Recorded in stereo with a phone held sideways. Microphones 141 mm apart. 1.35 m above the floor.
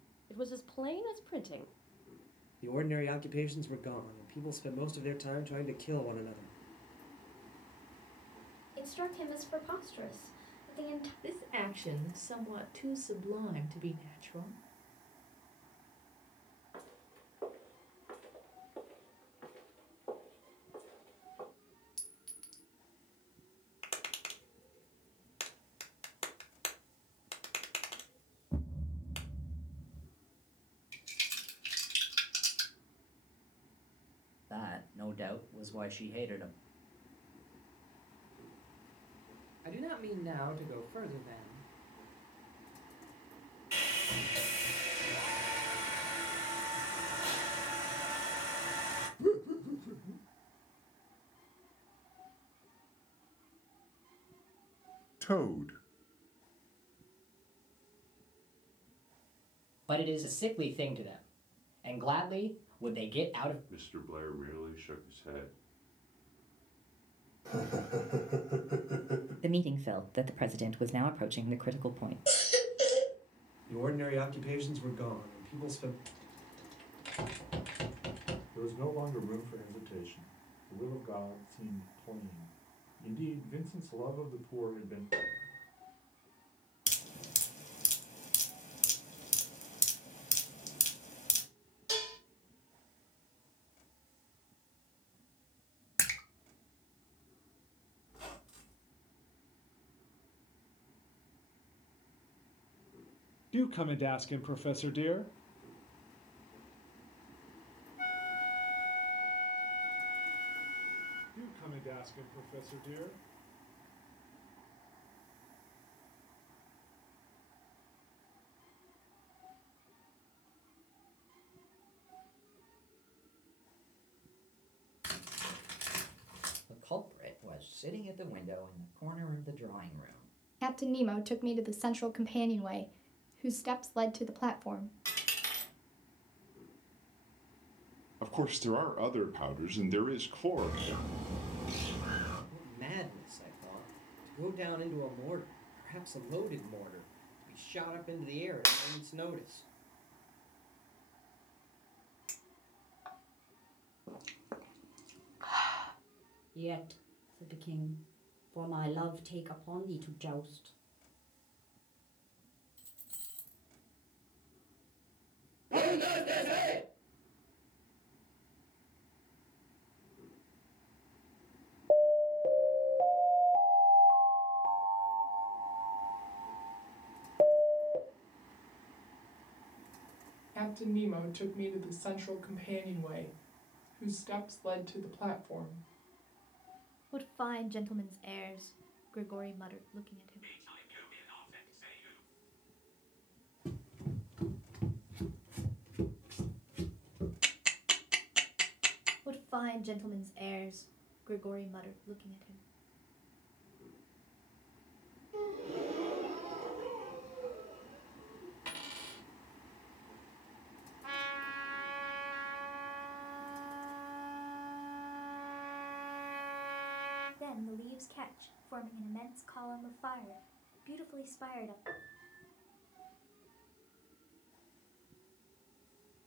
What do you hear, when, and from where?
0.3 s a woman speaking: 35° left (ahead or behind), 0.6 m
2.6 s a man speaking: 75° left (ahead or behind), 0.6 m
8.8 s a woman speaking: 30° left (ahead or behind), 1.2 m
11.2 s a woman speaking: 60° right (ahead or behind), 0.9 m
16.7 s footsteps: 25° right (ahead or behind), 1.4 m; by 21.5 s 20° left (ahead or behind), 2.5 m
22.0 s a clink: 5° left (ahead or behind), 0.7 m
23.8 s tapping: 45° left (ahead or behind), 0.8 m
28.5 s a thud: 15° left (ahead or behind), 0.8 m
30.9 s a crack: 25° right (ahead or behind), 2 m
34.5 s a man speaking: 20° right (ahead or behind), 0.8 m
39.6 s a man speaking: 80° right, 0.6 m
43.7 s sawing: 20° right (ahead or behind), 2 m
49.2 s laughter: 20° left (ahead or behind), 1.5 m
55.2 s a man speaking: 15° left (ahead or behind), 0.5 m
59.9 s a man speaking: 35° right (ahead or behind), 1.6 m
63.7 s a man speaking: 35° right (ahead or behind), 0.9 m
67.5 s laughter: 25° right (ahead or behind), 1.5 m
69.4 s a man speaking: 55° right (ahead or behind), 0.5 m
72.3 s a baby crying: 45° left (ahead or behind), 1.0 m
73.7 s a man speaking: centre (ahead or behind), 2.0 m
76.0 s a rattle: 5° left (ahead or behind), 1.9 m
78.5 s a man speaking: 15° left (ahead or behind), 1.4 m
85.1 s a piano: 65° right (ahead or behind), 0.8 m
86.9 s dripping: 55° left (ahead or behind), 1.0 m
91.9 s dishes clattering: 20° right (ahead or behind), 1.8 m
96.0 s a splash: 20° left (ahead or behind), 0.8 m
98.1 s a squeak: 5° right (ahead or behind), 2 m
103.5 s a man speaking: 45° left (ahead or behind), 0.5 m
108.0 s a flute: 60° left (ahead or behind), 0.7 m
111.3 s a man speaking: 30° right (ahead or behind), 1.3 m
125.0 s tearing paper: 15° right (ahead or behind), 2 m
126.7 s a man speaking: 55° right (ahead or behind), 0.9 m
130.6 s a woman speaking: centre (ahead or behind), 0.8 m
135.1 s a dropped coin: 20° left (ahead or behind), 1.3 m
138.2 s a man speaking: 55° right (ahead or behind), 0.6 m
140.6 s a bird: 20° right (ahead or behind), 2 m
142.5 s a man speaking: 65° right (ahead or behind), 0.8 m
148.7 s a clap: 20° left (ahead or behind), 0.6 m
152.3 s a clink: 10° left (ahead or behind), 1.2 m
154.1 s a pop: 25° right (ahead or behind), 0.7 m
156.6 s a woman speaking: 45° right (ahead or behind), 0.9 m
162.8 s keys jangling: 15° right (ahead or behind), 2.5 m
165.7 s a shout: 85° right, 0.6 m
171.9 s an alarm: 60° right (ahead or behind), 0.8 m
180.6 s a woman speaking: 15° left (ahead or behind), 1.8 m
187.1 s a woman speaking: 10° left (ahead or behind), 0.7 m
190.4 s whispering: 15° left (ahead or behind), 1.6 m
193.7 s running footsteps: centre (ahead or behind), 1.6 m; by 197.3 s 15° right (ahead or behind), 1.9 m
197.4 s ticking: 5° right (ahead or behind), 0.7 m
199.2 s a woman speaking: 15° right (ahead or behind), 1.6 m
205.3 s a gasp: 50° right (ahead or behind), 0.8 m
208.7 s a dropped coin: 15° left (ahead or behind), 2 m
211.0 s a trumpet: centre (ahead or behind), 2 m
217.4 s a woman speaking: 15° left (ahead or behind), 0.9 m
221.9 s a piano: 20° right (ahead or behind), 1.5 m